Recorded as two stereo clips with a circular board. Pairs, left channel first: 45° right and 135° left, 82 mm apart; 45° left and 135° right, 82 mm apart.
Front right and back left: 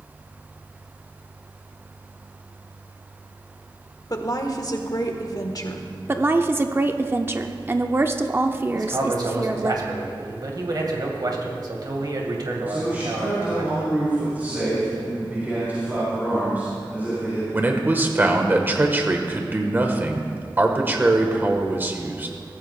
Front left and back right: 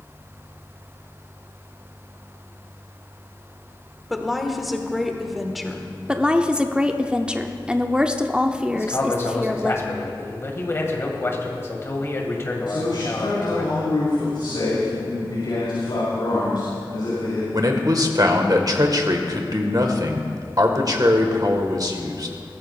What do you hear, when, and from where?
4.1 s a woman speaking: 45° right, 1.4 m
6.1 s a woman speaking: 160° left, 0.7 m
8.8 s a man speaking: 100° left, 2 m
12.7 s a man speaking: 70° left, 5.5 m
17.5 s a man speaking: 160° right, 1.5 m